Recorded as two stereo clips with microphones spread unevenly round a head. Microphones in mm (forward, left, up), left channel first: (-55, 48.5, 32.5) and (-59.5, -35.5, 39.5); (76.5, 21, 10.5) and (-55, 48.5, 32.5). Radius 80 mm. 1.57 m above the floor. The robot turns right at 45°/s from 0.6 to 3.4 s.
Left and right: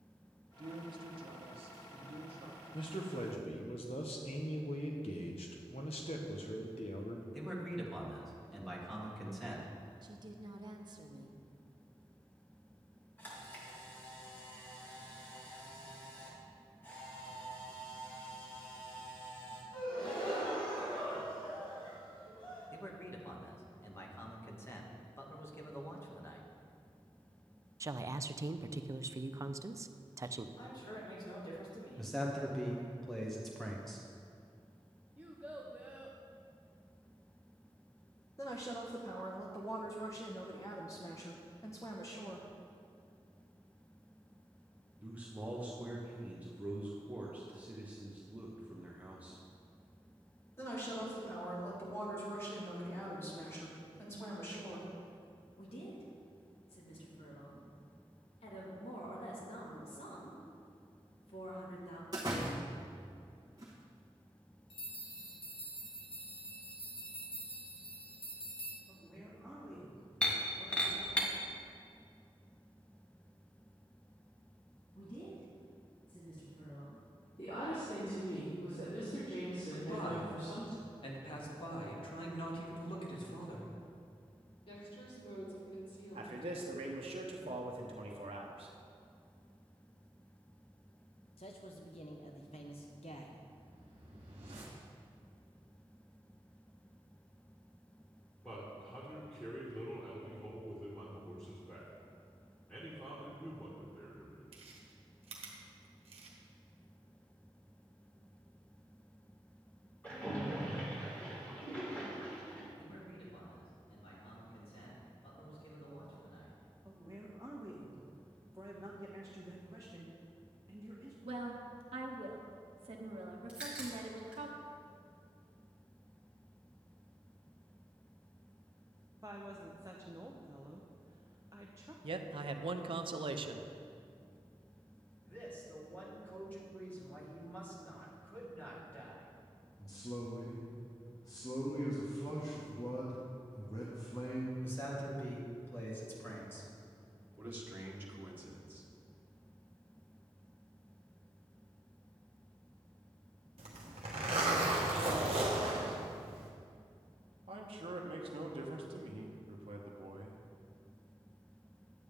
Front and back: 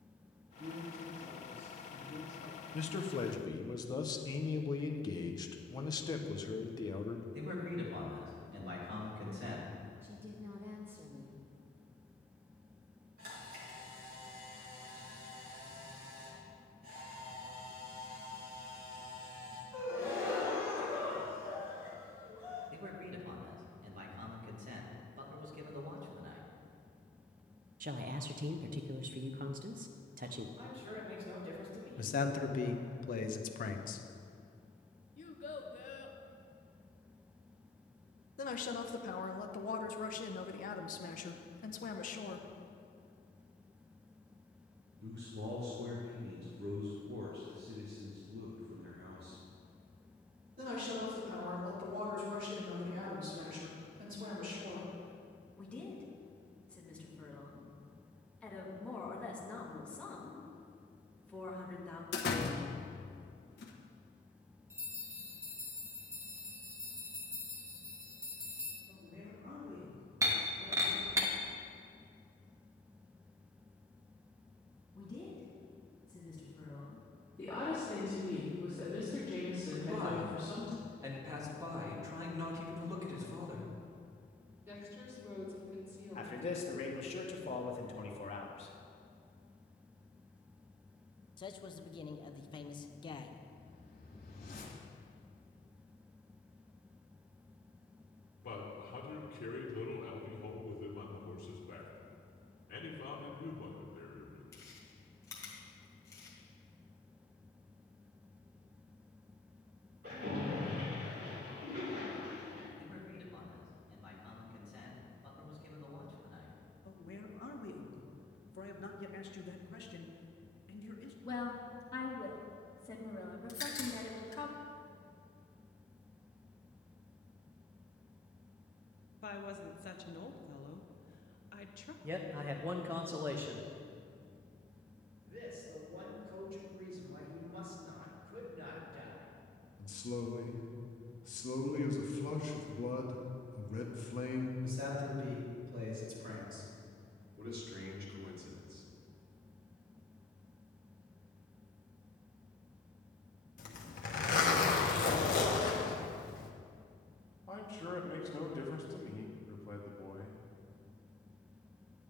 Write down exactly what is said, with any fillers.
Mister Fledgeby was thus amiably engaged when a step was heard at the outer door. They were agreed upon it, and by common consent. She did not answer me. They were agreed upon it, and by common consent, Butler was given the watch for the night. Shall I ascertain particulars for you, Constance? Touching. I'm sure it makes no difference to me. Misanthropy plays its pranks. You go, girl. Then I shut off the power and let the waters rush in over the atom smasher and swam ashore. Two small square pinions of rose quartz the citizens looked from their house. Then I shut off the power and let the waters rush in over the atom smasher and swam ashore. We did, said Mister Furlong. At a more or less nominal sum, four hundred thousand. We did, said Mister Furlong. The oddest thing to me was that Mister Jameson had died for something, and passed by, trying not even to look at his father. Dexter's roads have been sealed. After this, the raid was sure to fall within twenty-four hours. Such was the beginning of the famous gag. But how do you carry little Ellie home with him on the horse's back? And he found a new one with their For I have not yet asked you that question, and your is- Well, I will, said Marilla, reflecting that it will come. If I wasn't such an old fellow, I'd try. Yet I have one consolation. This, the one cogent reason why he must not, could not die. And slowly, slowly as a flush of blood, a red flame. Misanthropy plays its pranks. What a strange coincidence. I'm sure it makes no difference to me, replied the boy.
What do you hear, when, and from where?
0.6 s a man speaking: 135° right, 1.1 m; by 2.6 s 40° right, 1.1 m
2.7 s a man speaking: 25° left, 0.8 m; by 7.2 s 50° left, 0.8 m
7.3 s a man speaking: 175° left, 2.5 m
10.0 s a woman speaking: 120° right, 0.9 m
13.2 s a camera shutter: 155° left, 2.5 m
19.7 s a gasp: 105° left, 2.5 m
22.7 s a man speaking: 150° left, 1.4 m
27.8 s a woman speaking: 150° right, 0.5 m
30.6 s a man speaking: 120° left, 3 m
32.0 s a man speaking: straight ahead, 0.8 m
35.2 s a child speaking: 30° right, 0.7 m
38.4 s a woman speaking: 15° left, 0.9 m
45.0 s a man speaking: 165° right, 1.1 m
50.6 s a woman speaking: 145° left, 3.5 m
55.6 s a woman speaking: 70° left, 1.9 m
62.1 s a door slam: 30° right, 1.0 m
64.7 s a bell: 95° left, 1.5 m
68.9 s a man speaking: 175° left, 2.5 m
70.2 s breaking glass: 160° left, 0.9 m
75.0 s a woman speaking: 50° left, 2.5 m
77.4 s a woman speaking: 70° left, 2.5 m
79.7 s a man speaking: 105° left, 2 m
84.7 s a woman speaking: 95° left, 3.5 m
86.2 s a man speaking: 65° right, 1.0 m
91.4 s a man speaking: 45° left, 0.7 m
93.5 s a whoosh: 60° right, 1.6 m
98.4 s a man speaking: 5° left, 1.4 m
104.5 s chewing: 85° right, 1.2 m
110.0 s a splash: 160° left, 4 m
112.8 s a man speaking: 85° left, 2.5 m
116.8 s a man speaking: 25° right, 1.1 m
121.2 s a woman speaking: 80° right, 1.0 m
123.5 s a crack: 55° right, 1.4 m
129.2 s a woman speaking: 35° right, 0.7 m
132.0 s a man speaking: 115° right, 0.6 m
135.2 s a woman speaking: 160° left, 3 m
139.8 s a man speaking: 20° left, 1.1 m
144.6 s a man speaking: 150° left, 3 m
147.4 s a man speaking: 160° right, 1.9 m
153.6 s a zipper: 55° right, 1.0 m
157.5 s a man speaking: 85° right, 0.9 m